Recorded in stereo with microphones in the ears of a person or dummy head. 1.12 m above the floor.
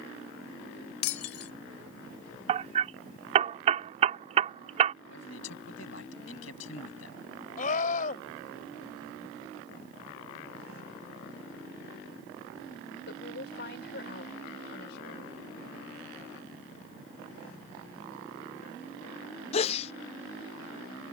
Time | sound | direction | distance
1.0 | breaking glass | 70° left (ahead or behind) | ?
2.5 | hammering | 35° right (ahead or behind) | ?
5.0 | a man speaking | 80° left | ?
7.6 | a scream | 50° left (ahead or behind) | ?
13.1 | a woman speaking | 65° left (ahead or behind) | ?
19.5 | a sneeze | 35° left (ahead or behind) | ?